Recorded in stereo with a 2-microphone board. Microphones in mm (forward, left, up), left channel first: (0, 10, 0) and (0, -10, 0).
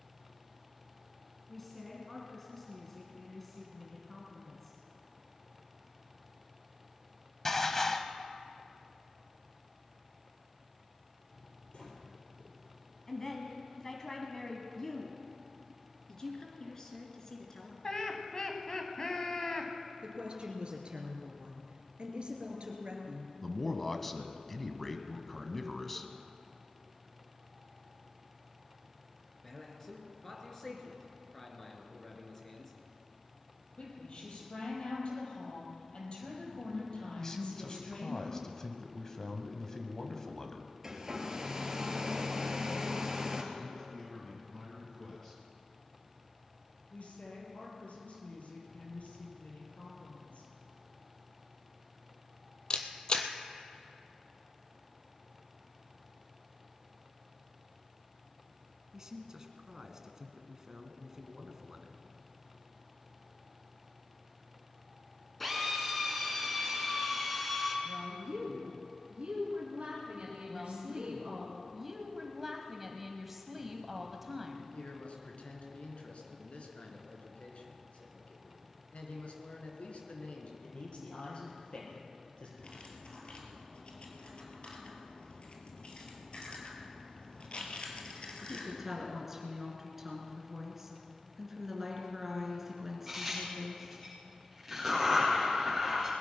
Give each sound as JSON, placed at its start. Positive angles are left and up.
{"t": 1.5, "sound": "a woman speaking", "side_deg": 5, "distance_m": 2.5}
{"t": 7.5, "sound": "dishes clattering", "side_deg": 20, "distance_m": 0.8}
{"t": 11.7, "sound": "breathing", "side_deg": 45, "distance_m": 4.5}
{"t": 13.1, "sound": "a woman speaking", "side_deg": 25, "distance_m": 1.5}
{"t": 16.1, "sound": "a woman speaking", "side_deg": 25, "distance_m": 2.5}
{"t": 17.8, "sound": "laughter", "side_deg": 30, "distance_m": 1.8}
{"t": 20.0, "sound": "a woman speaking", "side_deg": -50, "distance_m": 3.0}
{"t": 23.4, "sound": "a man speaking", "side_deg": 10, "distance_m": 1.3}
{"t": 29.4, "sound": "a man speaking", "side_deg": 15, "distance_m": 3.0}
{"t": 33.7, "sound": "a woman speaking", "side_deg": 50, "distance_m": 5.0}
{"t": 37.2, "sound": "a man speaking", "side_deg": 25, "distance_m": 1.5}
{"t": 40.8, "sound": "a hair dryer", "side_deg": -25, "distance_m": 2.0}
{"t": 43.5, "sound": "a man speaking", "side_deg": 20, "distance_m": 6.5}
{"t": 46.9, "sound": "a woman speaking", "side_deg": 80, "distance_m": 5.0}
{"t": 52.7, "sound": "a camera shutter", "side_deg": 40, "distance_m": 1.0}
{"t": 58.9, "sound": "a man speaking", "side_deg": -25, "distance_m": 1.8}
{"t": 65.4, "sound": "a drill", "side_deg": 5, "distance_m": 2.5}
{"t": 67.8, "sound": "a woman speaking", "side_deg": -50, "distance_m": 3.0}
{"t": 70.5, "sound": "a woman speaking", "side_deg": -10, "distance_m": 1.2}
{"t": 74.7, "sound": "a man speaking", "side_deg": 65, "distance_m": 3.0}
{"t": 80.6, "sound": "a man speaking", "side_deg": 60, "distance_m": 4.5}
{"t": 82.6, "sound": "cutlery clinking", "side_deg": 50, "distance_m": 2.5}
{"t": 88.4, "sound": "a woman speaking", "side_deg": -15, "distance_m": 3.5}
{"t": 93.1, "sound": "a crack", "side_deg": -5, "distance_m": 7.0}